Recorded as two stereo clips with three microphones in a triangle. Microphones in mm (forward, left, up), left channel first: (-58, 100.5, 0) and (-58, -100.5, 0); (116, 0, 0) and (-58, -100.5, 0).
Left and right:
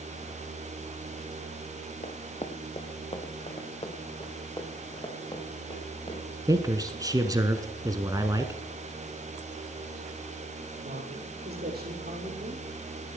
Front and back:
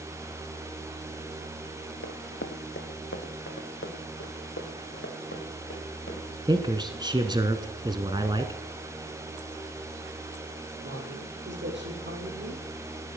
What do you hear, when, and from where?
2.0 s running footsteps: 35° left, 1.0 m; by 6.3 s 25° left, 4.5 m
6.5 s a man speaking: 130° right, 1.1 m
10.8 s a man speaking: 130° right, 4 m